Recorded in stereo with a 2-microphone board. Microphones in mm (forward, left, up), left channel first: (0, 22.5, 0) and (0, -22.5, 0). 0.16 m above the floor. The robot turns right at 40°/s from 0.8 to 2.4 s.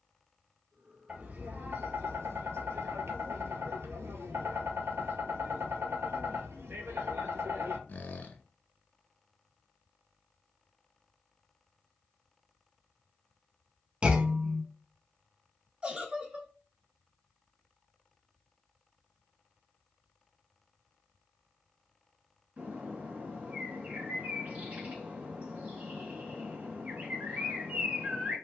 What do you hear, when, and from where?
1.1 s tapping: 150° right, 0.8 m; by 7.8 s 95° right, 0.8 m
7.9 s a squeak: 40° left (ahead or behind), 0.5 m
14.0 s a clunk: 20° right (ahead or behind), 0.5 m
15.8 s a giggle: 25° right (ahead or behind), 0.6 m
22.6 s a bird: 35° right (ahead or behind), 1.9 m